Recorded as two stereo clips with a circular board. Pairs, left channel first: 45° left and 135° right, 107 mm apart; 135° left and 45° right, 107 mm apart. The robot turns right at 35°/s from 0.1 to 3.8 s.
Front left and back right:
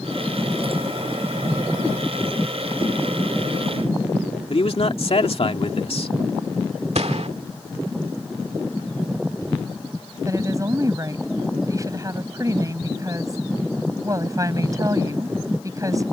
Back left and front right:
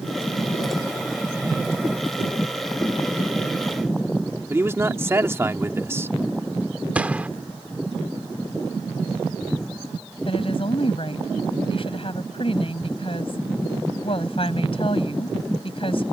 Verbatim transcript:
But he was not satisfied with this. But it is only right that you should have a pretty name because, well, if I may tell you, because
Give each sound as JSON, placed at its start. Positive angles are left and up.
{"t": 4.5, "sound": "a man speaking", "azimuth_deg": 20}
{"t": 7.0, "sound": "a gunshot", "azimuth_deg": -120}
{"t": 10.2, "sound": "a woman speaking", "azimuth_deg": 165}